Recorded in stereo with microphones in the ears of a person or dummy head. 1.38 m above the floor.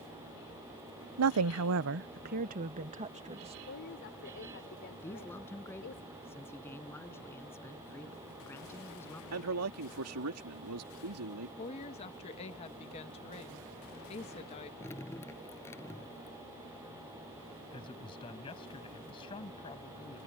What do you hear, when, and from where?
1.2 s a woman speaking: 75° right (ahead or behind); by 3.6 s 25° right (ahead or behind)
3.7 s a woman speaking: 55° left (ahead or behind)
5.0 s a man speaking: 15° left (ahead or behind)
9.3 s a man speaking: 85° right
11.6 s a woman speaking: 35° left (ahead or behind)
14.8 s dripping: 15° left (ahead or behind)
17.7 s a man speaking: 25° left (ahead or behind)